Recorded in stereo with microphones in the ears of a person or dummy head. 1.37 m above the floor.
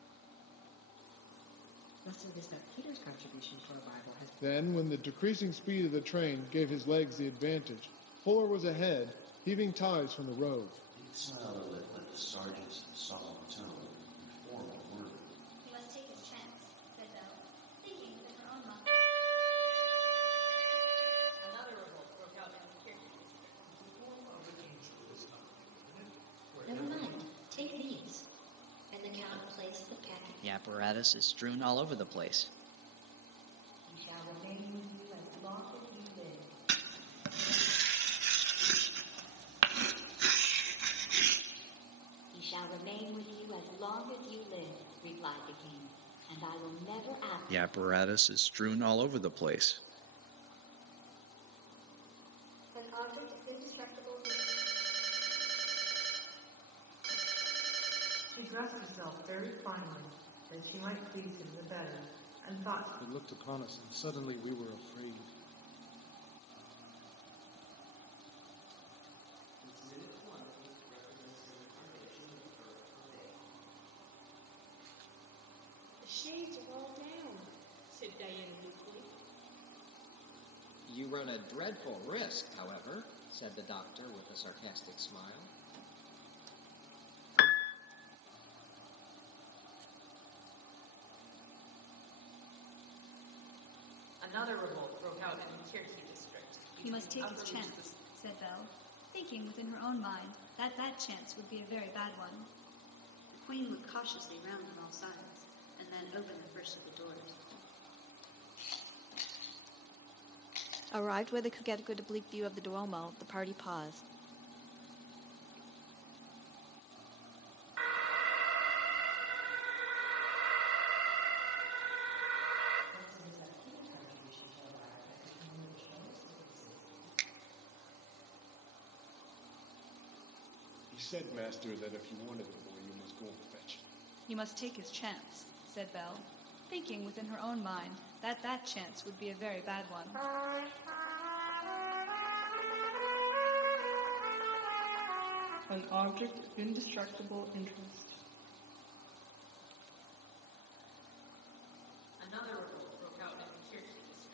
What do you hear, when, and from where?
2.0 s a man speaking: 75° left (ahead or behind), 2 m
4.4 s a man speaking: 40° left (ahead or behind), 0.6 m
10.9 s a man speaking: 35° right (ahead or behind), 9 m
15.6 s a woman speaking: 50° right (ahead or behind), 6 m
18.9 s a violin: 25° right (ahead or behind), 2.5 m
21.4 s a woman speaking: 30° right (ahead or behind), 7 m
23.7 s a man speaking: 75° right (ahead or behind), 8.5 m
26.7 s a woman speaking: 65° right (ahead or behind), 5.5 m
30.4 s a man speaking: 65° right (ahead or behind), 0.9 m
33.9 s a woman speaking: 25° right (ahead or behind), 6.5 m
36.7 s writing: 55° right (ahead or behind), 1.3 m
42.3 s a woman speaking: 30° left (ahead or behind), 4 m
47.5 s a man speaking: 50° right (ahead or behind), 0.5 m
52.7 s a woman speaking: 20° right (ahead or behind), 6.5 m
54.2 s a ringtone: 50° right (ahead or behind), 3.5 m
58.3 s a woman speaking: 15° right (ahead or behind), 5.5 m
63.0 s a man speaking: 30° left (ahead or behind), 1.2 m
69.6 s a man speaking: centre (ahead or behind), 9 m
76.0 s a woman speaking: 50° right (ahead or behind), 4.5 m
80.9 s a man speaking: 30° left (ahead or behind), 1.9 m
87.4 s a piano: 55° left (ahead or behind), 0.7 m
94.2 s a woman speaking: 85° right, 6.5 m
96.8 s a woman speaking: 85° left, 2.0 m
103.3 s a woman speaking: 85° left, 4 m
108.6 s a camera shutter: 50° left (ahead or behind), 3.5 m
110.9 s a woman speaking: 5° left (ahead or behind), 0.6 m
117.8 s an alarm: 60° right (ahead or behind), 3 m
122.9 s a man speaking: 40° right (ahead or behind), 8 m
127.2 s a finger snap: 60° right (ahead or behind), 1.1 m
130.9 s a man speaking: 5° right (ahead or behind), 2.5 m
134.3 s a woman speaking: centre (ahead or behind), 2 m
140.1 s a trumpet: 15° right (ahead or behind), 3 m
145.7 s a woman speaking: 40° right (ahead or behind), 2.5 m
152.2 s a woman speaking: 70° left (ahead or behind), 7 m